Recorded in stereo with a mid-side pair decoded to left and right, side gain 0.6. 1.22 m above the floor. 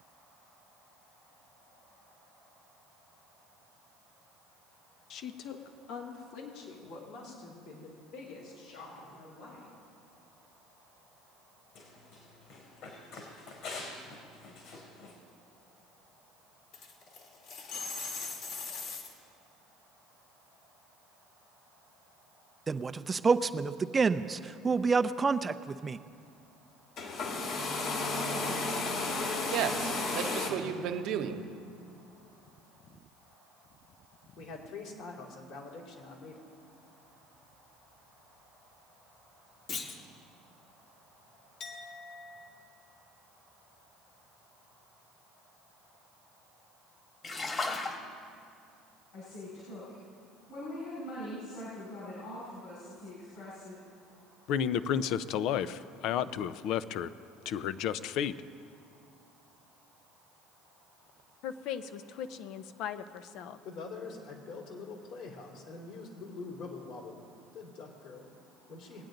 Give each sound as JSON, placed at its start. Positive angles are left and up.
{"t": 5.1, "sound": "a woman speaking", "azimuth_deg": 50, "distance_m": 0.7}
{"t": 11.8, "sound": "running footsteps", "azimuth_deg": 70, "distance_m": 4.5}
{"t": 16.7, "sound": "a dropped coin", "azimuth_deg": 65, "distance_m": 1.9}
{"t": 22.7, "sound": "a man speaking", "azimuth_deg": -25, "distance_m": 0.5}
{"t": 27.0, "sound": "a hair dryer", "azimuth_deg": 65, "distance_m": 2.0}
{"t": 29.5, "sound": "a man speaking", "azimuth_deg": -65, "distance_m": 1.1}
{"t": 34.4, "sound": "a man speaking", "azimuth_deg": 70, "distance_m": 3.0}
{"t": 39.7, "sound": "a clunk", "azimuth_deg": 50, "distance_m": 1.6}
{"t": 41.6, "sound": "a clink", "azimuth_deg": 60, "distance_m": 1.9}
{"t": 47.2, "sound": "a splash", "azimuth_deg": 35, "distance_m": 1.6}
{"t": 49.1, "sound": "a woman speaking", "azimuth_deg": 70, "distance_m": 6.0}
{"t": 54.5, "sound": "a man speaking", "azimuth_deg": 65, "distance_m": 0.5}
{"t": 61.4, "sound": "a woman speaking", "azimuth_deg": 70, "distance_m": 0.7}
{"t": 63.6, "sound": "a man speaking", "azimuth_deg": 70, "distance_m": 3.0}